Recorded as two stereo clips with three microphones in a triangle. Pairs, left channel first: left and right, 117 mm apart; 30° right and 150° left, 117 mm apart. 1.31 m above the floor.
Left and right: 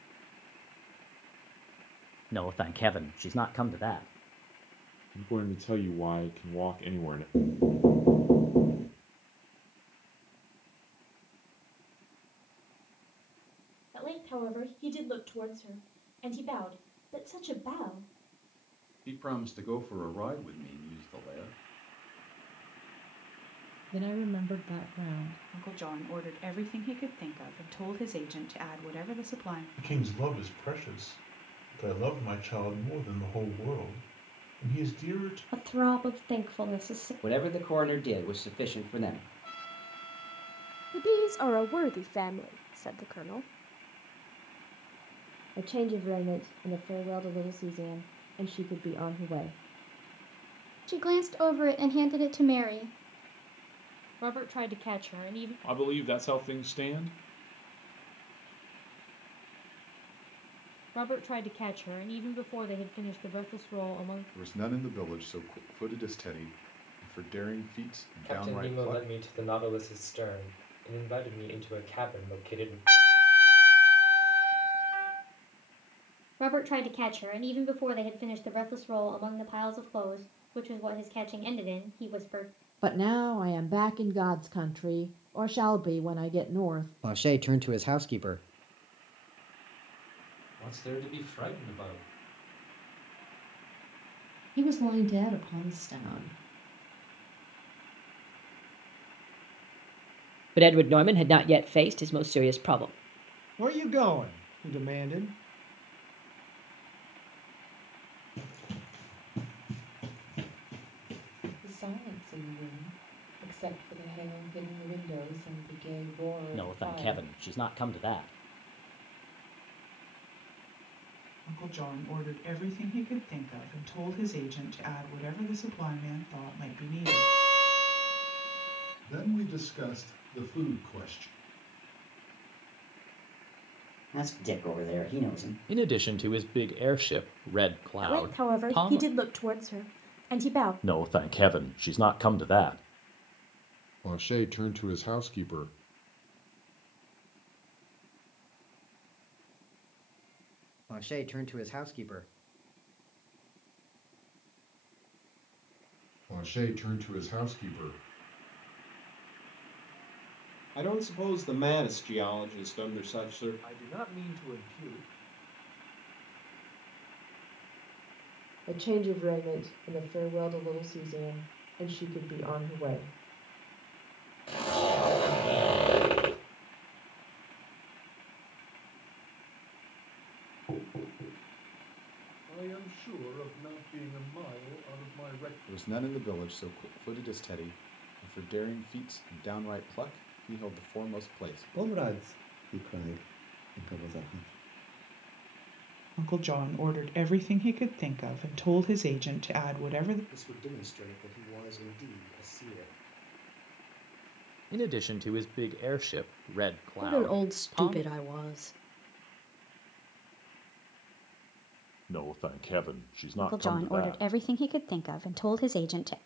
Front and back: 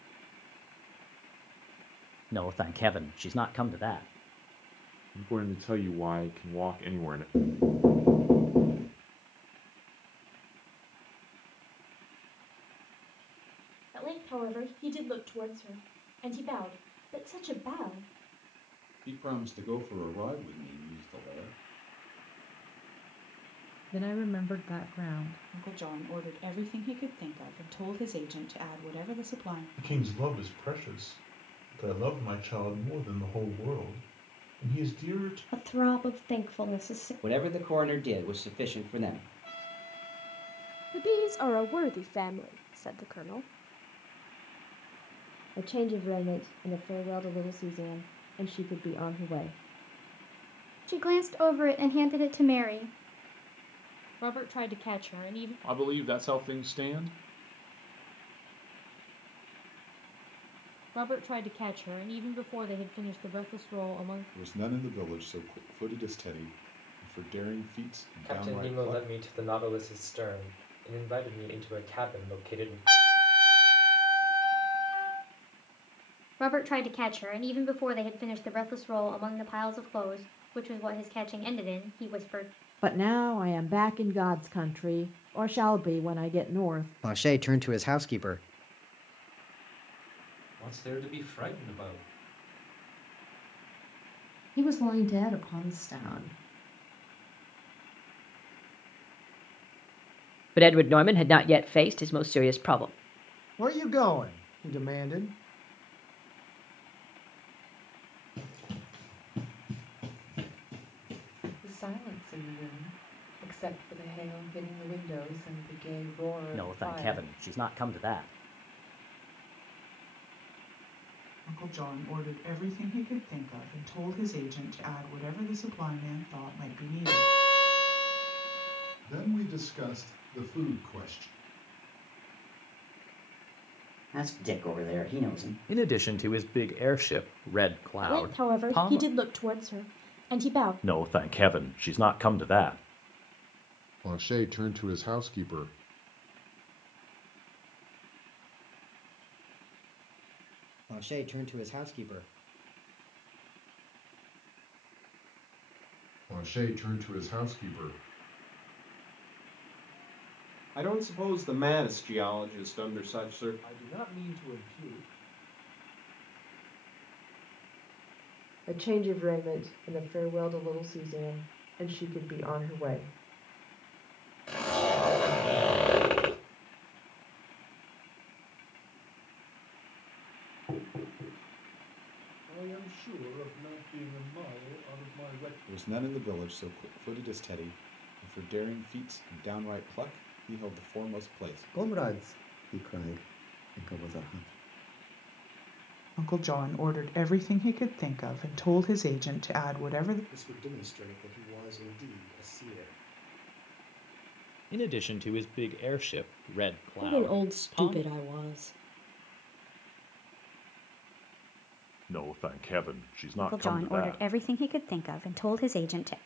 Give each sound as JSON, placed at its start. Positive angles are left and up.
{"t": 2.3, "sound": "a man speaking", "azimuth_deg": 170, "distance_m": 0.6}
{"t": 5.2, "sound": "a man speaking", "azimuth_deg": 75, "distance_m": 0.8}
{"t": 7.3, "sound": "knocking", "azimuth_deg": 65, "distance_m": 1.0}
{"t": 13.9, "sound": "a woman speaking", "azimuth_deg": 80, "distance_m": 4.0}
{"t": 19.1, "sound": "a man speaking", "azimuth_deg": 170, "distance_m": 1.8}
{"t": 23.9, "sound": "a woman speaking", "azimuth_deg": -105, "distance_m": 0.7}
{"t": 25.5, "sound": "a woman speaking", "azimuth_deg": -170, "distance_m": 1.7}
{"t": 29.8, "sound": "a man speaking", "azimuth_deg": 105, "distance_m": 5.0}
{"t": 35.5, "sound": "a woman speaking", "azimuth_deg": -50, "distance_m": 1.1}
{"t": 37.2, "sound": "a man speaking", "azimuth_deg": 125, "distance_m": 1.7}
{"t": 39.4, "sound": "a trumpet", "azimuth_deg": 125, "distance_m": 4.0}
{"t": 40.9, "sound": "a woman speaking", "azimuth_deg": 25, "distance_m": 0.5}
{"t": 45.6, "sound": "a woman speaking", "azimuth_deg": -60, "distance_m": 0.7}
{"t": 50.9, "sound": "a woman speaking", "azimuth_deg": -145, "distance_m": 0.9}
{"t": 54.2, "sound": "a woman speaking", "azimuth_deg": -60, "distance_m": 0.9}
{"t": 55.6, "sound": "a man speaking", "azimuth_deg": 105, "distance_m": 1.2}
{"t": 61.0, "sound": "a woman speaking", "azimuth_deg": 115, "distance_m": 0.7}
{"t": 64.3, "sound": "a man speaking", "azimuth_deg": 170, "distance_m": 1.5}
{"t": 68.2, "sound": "a man speaking", "azimuth_deg": 95, "distance_m": 5.5}
{"t": 72.9, "sound": "a trumpet", "azimuth_deg": -160, "distance_m": 1.8}
{"t": 76.4, "sound": "a woman speaking", "azimuth_deg": -115, "distance_m": 1.9}
{"t": 82.8, "sound": "a woman speaking", "azimuth_deg": -135, "distance_m": 0.6}
{"t": 87.0, "sound": "a man speaking", "azimuth_deg": -120, "distance_m": 0.6}
{"t": 90.6, "sound": "a man speaking", "azimuth_deg": 50, "distance_m": 3.5}
{"t": 94.6, "sound": "a woman speaking", "azimuth_deg": -100, "distance_m": 2.0}
{"t": 100.6, "sound": "a man speaking", "azimuth_deg": -110, "distance_m": 0.6}
{"t": 103.6, "sound": "a man speaking", "azimuth_deg": -90, "distance_m": 1.1}
{"t": 108.4, "sound": "running footsteps", "azimuth_deg": 105, "distance_m": 3.5}
{"t": 111.6, "sound": "a woman speaking", "azimuth_deg": -110, "distance_m": 2.0}
{"t": 116.5, "sound": "a man speaking", "azimuth_deg": 90, "distance_m": 0.8}
{"t": 121.5, "sound": "a woman speaking", "azimuth_deg": 90, "distance_m": 5.5}
{"t": 127.0, "sound": "a violin", "azimuth_deg": -75, "distance_m": 1.6}
{"t": 129.1, "sound": "a man speaking", "azimuth_deg": 90, "distance_m": 5.5}
{"t": 134.1, "sound": "a man speaking", "azimuth_deg": 70, "distance_m": 3.0}
{"t": 135.7, "sound": "a man speaking", "azimuth_deg": -85, "distance_m": 0.7}
{"t": 138.0, "sound": "a woman speaking", "azimuth_deg": -155, "distance_m": 1.0}
{"t": 140.8, "sound": "a man speaking", "azimuth_deg": 45, "distance_m": 0.8}
{"t": 144.0, "sound": "a man speaking", "azimuth_deg": 110, "distance_m": 0.9}
{"t": 150.9, "sound": "a man speaking", "azimuth_deg": 170, "distance_m": 1.2}
{"t": 156.3, "sound": "a man speaking", "azimuth_deg": 85, "distance_m": 5.0}
{"t": 160.8, "sound": "a man speaking", "azimuth_deg": 80, "distance_m": 2.0}
{"t": 163.6, "sound": "a man speaking", "azimuth_deg": 0, "distance_m": 2.0}
{"t": 168.7, "sound": "a woman speaking", "azimuth_deg": -135, "distance_m": 1.9}
{"t": 174.5, "sound": "a zipper", "azimuth_deg": 50, "distance_m": 3.0}
{"t": 180.7, "sound": "knocking", "azimuth_deg": 105, "distance_m": 5.0}
{"t": 182.5, "sound": "a man speaking", "azimuth_deg": 165, "distance_m": 3.0}
{"t": 185.7, "sound": "a man speaking", "azimuth_deg": 130, "distance_m": 1.2}
{"t": 191.7, "sound": "a man speaking", "azimuth_deg": -95, "distance_m": 1.3}
{"t": 196.2, "sound": "a woman speaking", "azimuth_deg": -90, "distance_m": 0.9}
{"t": 200.3, "sound": "a man speaking", "azimuth_deg": 120, "distance_m": 3.0}
{"t": 204.7, "sound": "a man speaking", "azimuth_deg": -35, "distance_m": 0.6}
{"t": 207.0, "sound": "a woman speaking", "azimuth_deg": 180, "distance_m": 0.8}
{"t": 212.1, "sound": "a man speaking", "azimuth_deg": 45, "distance_m": 0.8}
{"t": 213.4, "sound": "a woman speaking", "azimuth_deg": 35, "distance_m": 0.6}